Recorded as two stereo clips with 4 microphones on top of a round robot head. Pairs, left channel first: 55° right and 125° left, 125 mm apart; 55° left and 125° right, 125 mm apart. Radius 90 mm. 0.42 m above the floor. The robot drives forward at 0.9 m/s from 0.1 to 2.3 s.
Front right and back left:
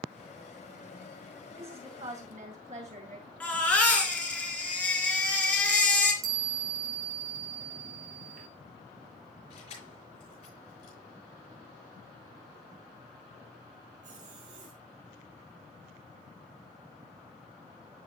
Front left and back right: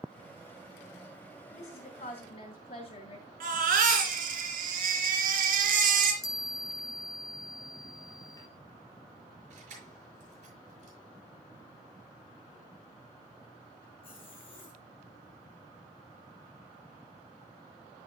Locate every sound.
1.5 s a woman speaking: 85° left, 3.5 m; by 3.3 s 100° left, 3.5 m
3.4 s a baby crying: 135° right, 2.5 m
6.2 s a chime: 120° left, 2.5 m
9.5 s keys jangling: 95° right, 6.5 m
14.0 s a zipper: 100° left, 4.5 m